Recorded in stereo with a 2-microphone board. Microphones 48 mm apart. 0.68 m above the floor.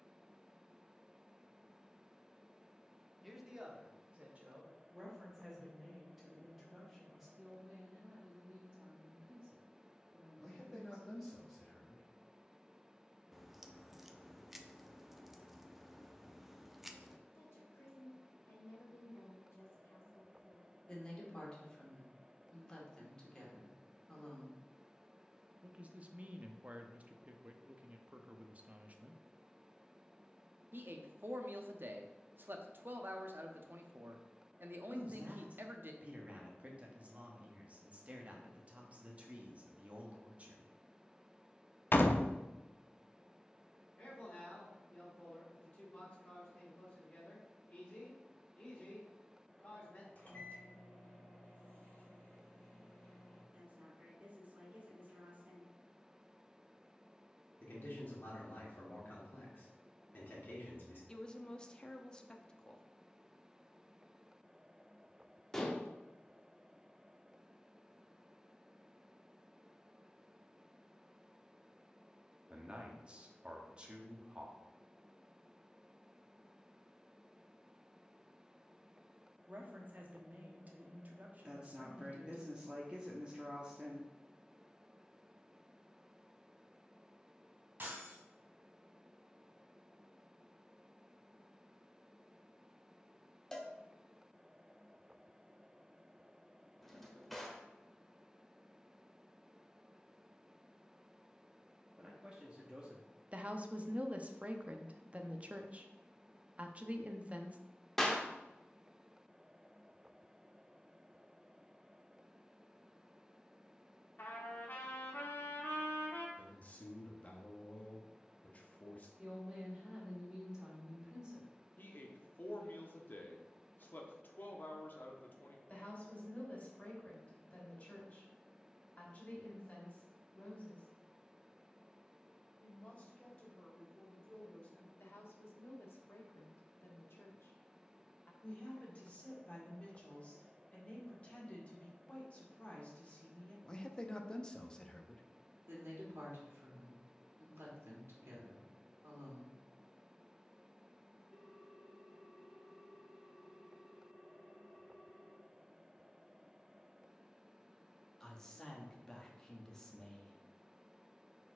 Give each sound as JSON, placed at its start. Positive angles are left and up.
{"t": 3.2, "sound": "a man speaking", "side_deg": 0, "distance_m": 0.9}
{"t": 4.9, "sound": "a woman speaking", "side_deg": -5, "distance_m": 1.9}
{"t": 7.4, "sound": "a woman speaking", "side_deg": -25, "distance_m": 0.9}
{"t": 10.4, "sound": "a man speaking", "side_deg": 5, "distance_m": 1.2}
{"t": 13.3, "sound": "a crack", "side_deg": -5, "distance_m": 0.5}
{"t": 17.3, "sound": "a woman speaking", "side_deg": 55, "distance_m": 1.6}
{"t": 20.9, "sound": "a woman speaking", "side_deg": 15, "distance_m": 2.0}
{"t": 25.6, "sound": "a man speaking", "side_deg": -35, "distance_m": 0.5}
{"t": 30.7, "sound": "a man speaking", "side_deg": -55, "distance_m": 0.7}
{"t": 34.9, "sound": "a man speaking", "side_deg": -35, "distance_m": 1.0}
{"t": 41.9, "sound": "a door slam", "side_deg": 50, "distance_m": 0.5}
{"t": 44.0, "sound": "a man speaking", "side_deg": 30, "distance_m": 2.0}
{"t": 50.1, "sound": "a microwave", "side_deg": 40, "distance_m": 2.5}
{"t": 53.5, "sound": "a woman speaking", "side_deg": -30, "distance_m": 2.5}
{"t": 57.6, "sound": "a man speaking", "side_deg": 50, "distance_m": 1.9}
{"t": 61.1, "sound": "a woman speaking", "side_deg": 20, "distance_m": 0.7}
{"t": 65.5, "sound": "dishes clattering", "side_deg": 5, "distance_m": 0.9}
{"t": 72.5, "sound": "a man speaking", "side_deg": -25, "distance_m": 1.1}
{"t": 79.5, "sound": "a woman speaking", "side_deg": -40, "distance_m": 1.2}
{"t": 81.5, "sound": "a woman speaking", "side_deg": -20, "distance_m": 0.9}
{"t": 87.8, "sound": "breaking glass", "side_deg": -45, "distance_m": 3.0}
{"t": 93.5, "sound": "a cowbell", "side_deg": 10, "distance_m": 0.7}
{"t": 96.8, "sound": "a drawer", "side_deg": 0, "distance_m": 0.9}
{"t": 102.0, "sound": "a man speaking", "side_deg": -25, "distance_m": 0.9}
{"t": 103.3, "sound": "a woman speaking", "side_deg": -30, "distance_m": 0.6}
{"t": 108.0, "sound": "a clap", "side_deg": 5, "distance_m": 1.1}
{"t": 114.2, "sound": "a trumpet", "side_deg": 50, "distance_m": 1.3}
{"t": 116.4, "sound": "a man speaking", "side_deg": 35, "distance_m": 0.9}
{"t": 119.2, "sound": "a woman speaking", "side_deg": -15, "distance_m": 2.0}
{"t": 121.8, "sound": "a man speaking", "side_deg": 45, "distance_m": 1.0}
{"t": 125.7, "sound": "a woman speaking", "side_deg": 30, "distance_m": 3.0}
{"t": 132.6, "sound": "a woman speaking", "side_deg": 20, "distance_m": 2.5}
{"t": 135.0, "sound": "a woman speaking", "side_deg": 60, "distance_m": 1.4}
{"t": 138.4, "sound": "a woman speaking", "side_deg": 30, "distance_m": 2.0}
{"t": 143.6, "sound": "a man speaking", "side_deg": 15, "distance_m": 0.6}
{"t": 145.7, "sound": "a woman speaking", "side_deg": -65, "distance_m": 1.7}
{"t": 151.3, "sound": "a ringtone", "side_deg": 5, "distance_m": 1.6}
{"t": 158.2, "sound": "a man speaking", "side_deg": 15, "distance_m": 1.3}